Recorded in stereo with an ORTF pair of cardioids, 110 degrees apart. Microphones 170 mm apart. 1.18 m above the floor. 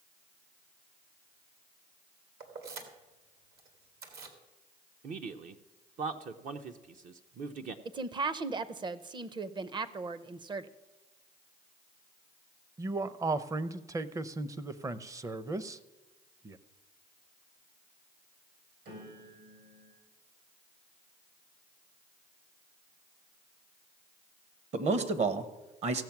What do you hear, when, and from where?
2.4 s keys jangling: 65° right, 2 m
5.0 s a man speaking: 50° right, 0.7 m
7.8 s a woman speaking: 30° right, 0.7 m
12.8 s a man speaking: 20° right, 0.6 m
18.9 s a piano: 70° right, 4.5 m
24.7 s a man speaking: 45° right, 1.2 m